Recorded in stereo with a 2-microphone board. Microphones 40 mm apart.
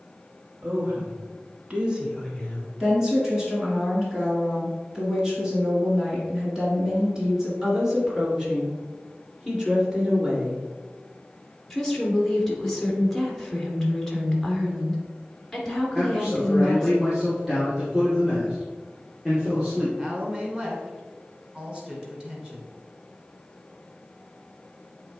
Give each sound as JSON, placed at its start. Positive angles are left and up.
{"t": 0.6, "sound": "a woman speaking", "side_deg": -60, "distance_m": 2.5}
{"t": 2.8, "sound": "a woman speaking", "side_deg": -15, "distance_m": 2.0}
{"t": 7.6, "sound": "a woman speaking", "side_deg": -10, "distance_m": 2.5}
{"t": 11.7, "sound": "a woman speaking", "side_deg": 5, "distance_m": 1.6}
{"t": 15.9, "sound": "a man speaking", "side_deg": 0, "distance_m": 1.8}
{"t": 20.0, "sound": "a woman speaking", "side_deg": -20, "distance_m": 1.6}